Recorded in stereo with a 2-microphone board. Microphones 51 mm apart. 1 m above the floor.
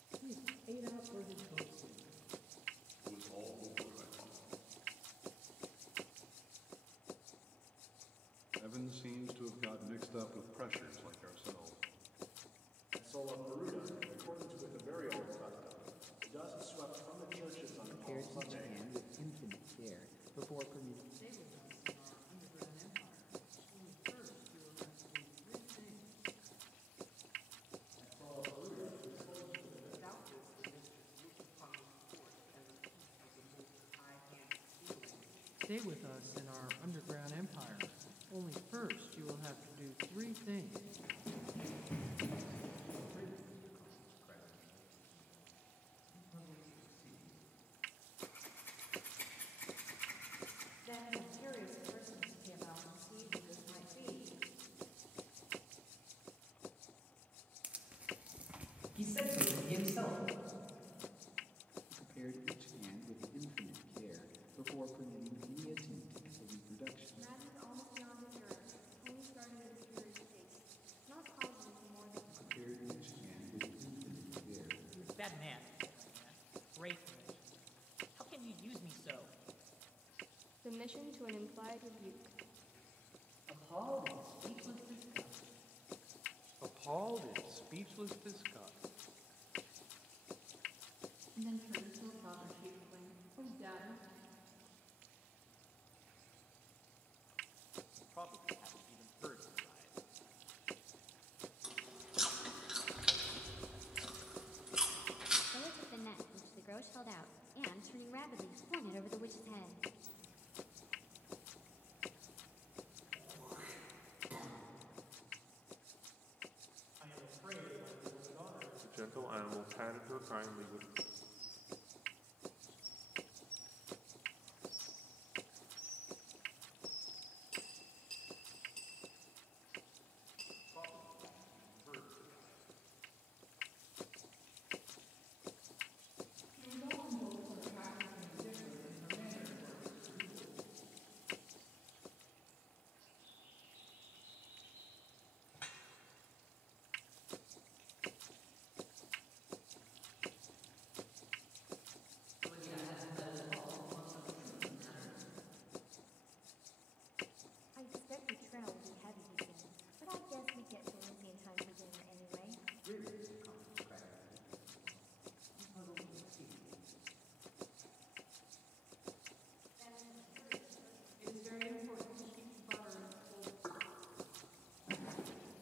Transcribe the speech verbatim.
He ate out where his boat seemed. It was all over, I thought. Evans seems to have got mixed up with pressures like ourselves. At Sola Peruta, according to the burial custom, the dust swept from the churches on the Palm Sunday with infinite care before permitting. They were dust in our underground empire. Only first we were left with three things. At Sola Peruta, according to the doubtless the distribution function force as a piece of the most high-hand steel. Stay with us in our underground empire. Only first you will have to do three things. That mysterious person came out and see who this might be. He said so himself. He prepared each hand with infinite care before permitting any attempt at reproduction. Matt is almost beyond endurance. Only started at a curious pace. Not causing more than... He prepared each hand with infinite care. You're bad man. Great mission. How can you use me so? Submission to an implied rebuke. Appalled in speechless disgust. Appalled in speechless disgust. And then turned to a father, she exclaimed, "Oh, Dad." Probably haven't even heard of it. Philip took the net which the Grosh held out, and, turning rapidly, flung it over the witch's head. The gentle animal patted her kindly with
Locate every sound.
0.2 s a woman speaking: 55° right (ahead or behind), 0.8 m
3.0 s a man speaking: 15° right (ahead or behind), 2.5 m
8.6 s a man speaking: 25° right (ahead or behind), 0.7 m
12.9 s a man speaking: 10° right (ahead or behind), 2.0 m
17.8 s a man speaking: 20° left (ahead or behind), 0.6 m
21.1 s a woman speaking: 80° left, 2.5 m
28.0 s a man speaking: 75° left (ahead or behind), 5.5 m
30.0 s a woman speaking: 70° left (ahead or behind), 2 m
35.6 s a woman speaking: 35° right (ahead or behind), 0.5 m
40.9 s running footsteps: 30° left (ahead or behind), 4.5 m; by 43.0 s 40° left (ahead or behind), 5.5 m
43.1 s a man speaking: 65° left (ahead or behind), 3.5 m
48.2 s scissors: 60° left (ahead or behind), 1.9 m
50.9 s a woman speaking: 80° left, 3 m
57.6 s tearing paper: 30° right (ahead or behind), 0.6 m
59.0 s a man speaking: 15° left (ahead or behind), 6 m
61.9 s a man speaking: 25° left (ahead or behind), 1.3 m
67.2 s a woman speaking: 20° right (ahead or behind), 1.8 m
72.3 s a man speaking: 40° right (ahead or behind), 3.5 m
74.9 s a man speaking: 10° left (ahead or behind), 0.6 m
80.6 s a woman speaking: 20° right (ahead or behind), 0.5 m
83.5 s a man speaking: 25° right (ahead or behind), 1.7 m
86.6 s a man speaking: 15° right (ahead or behind), 0.6 m
91.3 s a woman speaking: 65° right (ahead or behind), 1.3 m
98.0 s a man speaking: 25° left (ahead or behind), 0.6 m
101.6 s chewing: 15° right (ahead or behind), 1.4 m
105.5 s a woman speaking: 55° left (ahead or behind), 0.7 m
110.0 s a hiss: 55° right (ahead or behind), 4.5 m
113.2 s throat clearing: 40° right (ahead or behind), 3 m
117.0 s a woman speaking: 55° right (ahead or behind), 5.5 m
118.8 s a man speaking: 45° right (ahead or behind), 0.7 m
121.0 s dishes clattering: 80° right, 4.5 m
127.5 s a dropped coin: 15° left (ahead or behind), 3 m
130.5 s a man speaking: 75° left (ahead or behind), 3.5 m
136.5 s a woman speaking: 40° left (ahead or behind), 5 m
143.1 s a bird: 75° right (ahead or behind), 6 m
145.5 s dripping: 40° left (ahead or behind), 1.1 m
152.4 s a man speaking: centre (ahead or behind), 6 m
157.8 s a woman speaking: 50° left (ahead or behind), 0.9 m
162.8 s a man speaking: 75° left (ahead or behind), 2.5 m
169.8 s a woman speaking: 5° right (ahead or behind), 6 m
171.2 s a woman speaking: 25° right (ahead or behind), 3 m
173.6 s footsteps: 65° left (ahead or behind), 2.5 m